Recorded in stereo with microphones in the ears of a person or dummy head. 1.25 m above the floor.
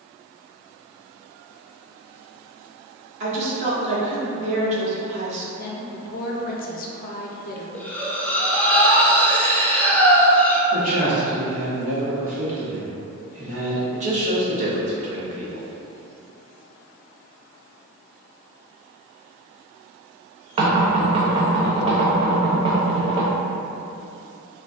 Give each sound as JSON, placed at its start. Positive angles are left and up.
{"t": 3.2, "sound": "a woman speaking", "side_deg": -40, "distance_m": 1.1}
{"t": 5.6, "sound": "a woman speaking", "side_deg": 45, "distance_m": 0.5}
{"t": 7.7, "sound": "breathing", "side_deg": 5, "distance_m": 0.6}
{"t": 10.7, "sound": "a man speaking", "side_deg": -35, "distance_m": 0.9}
{"t": 13.9, "sound": "a man speaking", "side_deg": -30, "distance_m": 0.7}
{"t": 20.6, "sound": "knocking", "side_deg": -25, "distance_m": 0.6}